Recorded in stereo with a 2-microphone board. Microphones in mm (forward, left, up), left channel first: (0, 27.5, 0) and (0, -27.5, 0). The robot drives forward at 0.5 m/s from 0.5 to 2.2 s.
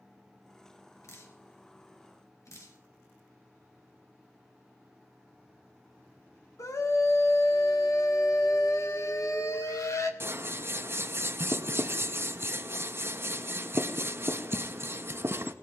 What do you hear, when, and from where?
1.0 s dripping: 60° left (ahead or behind), 3 m; by 2.8 s 70° left (ahead or behind), 3 m
6.6 s a scream: 75° left (ahead or behind), 1.8 m
10.2 s scissors: 50° right (ahead or behind), 0.7 m